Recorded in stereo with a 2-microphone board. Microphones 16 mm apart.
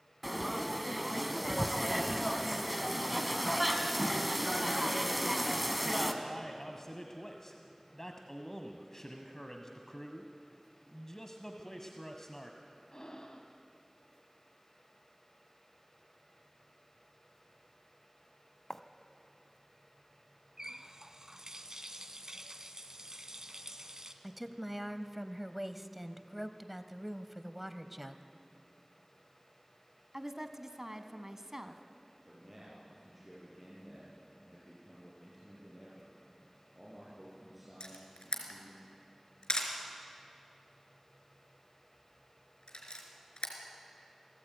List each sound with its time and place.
0.2 s frying: 5° left (ahead or behind), 1.9 m
6.2 s a man speaking: 25° left (ahead or behind), 1.4 m
12.9 s breathing: 50° left (ahead or behind), 1.3 m
18.7 s writing: 30° left (ahead or behind), 0.9 m
20.6 s a running tap: 40° right (ahead or behind), 1.4 m
24.2 s a woman speaking: 10° right (ahead or behind), 1.0 m
30.1 s a woman speaking: 25° right (ahead or behind), 1.6 m
32.2 s a man speaking: 15° right (ahead or behind), 6.5 m
37.8 s a camera shutter: 70° left (ahead or behind), 4 m